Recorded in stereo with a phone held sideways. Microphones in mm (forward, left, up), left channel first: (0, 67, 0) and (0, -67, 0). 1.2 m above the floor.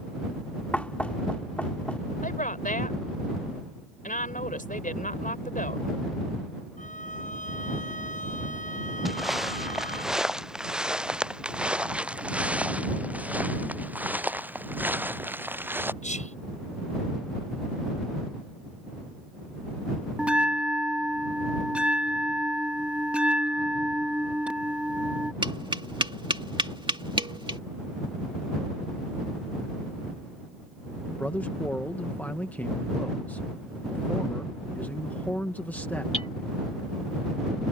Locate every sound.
0.7 s knocking: 10° left (ahead or behind)
2.2 s a woman speaking: 80° left
6.8 s a violin: 70° left (ahead or behind)
9.1 s footsteps: centre (ahead or behind); by 15.9 s 15° right (ahead or behind)
16.0 s whispering: 65° left (ahead or behind)
20.2 s a bell: 10° right (ahead or behind)
25.4 s tapping: 35° right (ahead or behind)
31.1 s a man speaking: 10° left (ahead or behind)
36.1 s hammering: 50° left (ahead or behind)